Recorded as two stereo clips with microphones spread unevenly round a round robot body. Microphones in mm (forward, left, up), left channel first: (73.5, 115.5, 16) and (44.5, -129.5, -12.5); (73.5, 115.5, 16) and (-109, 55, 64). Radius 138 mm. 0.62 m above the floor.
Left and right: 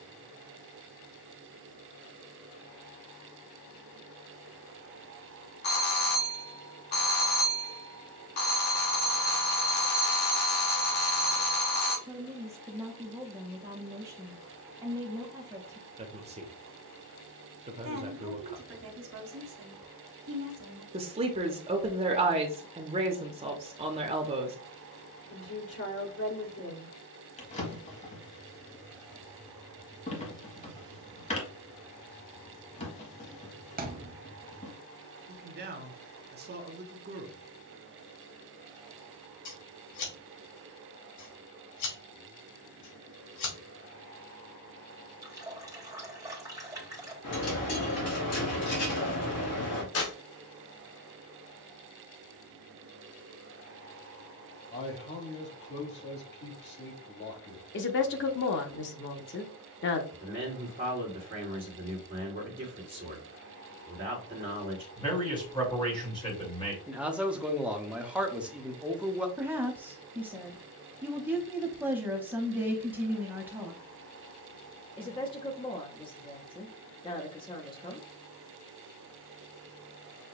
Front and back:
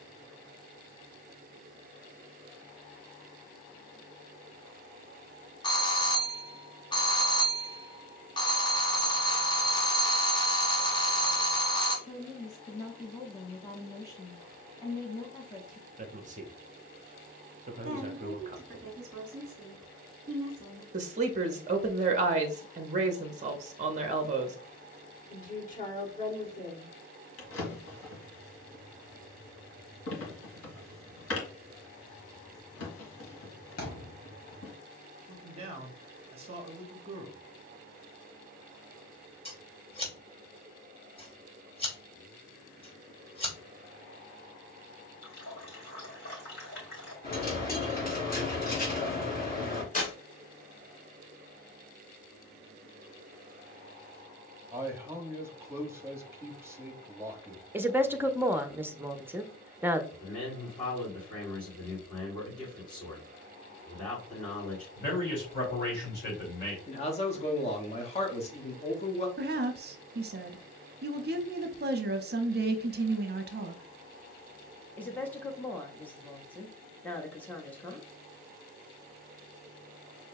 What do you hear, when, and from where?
5.6 s a doorbell: 50° left, 1.2 m
12.1 s a woman speaking: 30° right, 0.8 m
16.0 s a man speaking: 120° right, 0.7 m
17.8 s a woman speaking: 95° right, 1.5 m
20.9 s a woman speaking: 115° right, 0.7 m
25.3 s a woman speaking: 55° left, 2.5 m
27.4 s a drawer: 20° left, 1.5 m
33.8 s a thud: 40° right, 1.0 m
35.3 s a man speaking: 95° right, 0.8 m
39.5 s scissors: 75° left, 2.5 m
45.2 s a running tap: 20° right, 2 m
47.2 s a dropped coin: 60° left, 2.5 m
49.9 s tearing paper: 55° left, 3 m
54.7 s a man speaking: 110° left, 1.2 m
57.7 s a woman speaking: 105° left, 0.7 m
60.1 s a man speaking: 35° right, 1.7 m
65.0 s a man speaking: 10° left, 2 m
66.9 s a man speaking: 15° right, 1.0 m
69.4 s a woman speaking: 165° right, 0.8 m
75.0 s a woman speaking: 30° left, 1.0 m